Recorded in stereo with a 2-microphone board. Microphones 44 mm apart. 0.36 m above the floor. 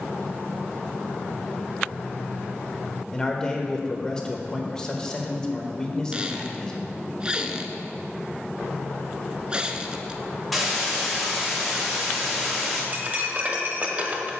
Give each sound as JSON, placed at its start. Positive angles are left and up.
{"t": 3.1, "sound": "a man speaking", "side_deg": 15, "distance_m": 0.8}
{"t": 6.1, "sound": "a squeak", "side_deg": -20, "distance_m": 0.5}
{"t": 10.5, "sound": "a hiss", "side_deg": 0, "distance_m": 1.7}
{"t": 12.9, "sound": "cutlery clinking", "side_deg": -35, "distance_m": 0.9}